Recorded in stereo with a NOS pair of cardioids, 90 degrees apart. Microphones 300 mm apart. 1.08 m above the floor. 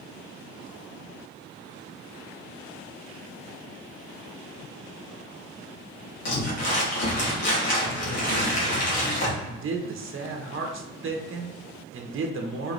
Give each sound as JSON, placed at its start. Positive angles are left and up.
{"t": 6.2, "sound": "crumpling", "azimuth_deg": 55, "distance_m": 1.8}
{"t": 9.4, "sound": "a man speaking", "azimuth_deg": -45, "distance_m": 0.8}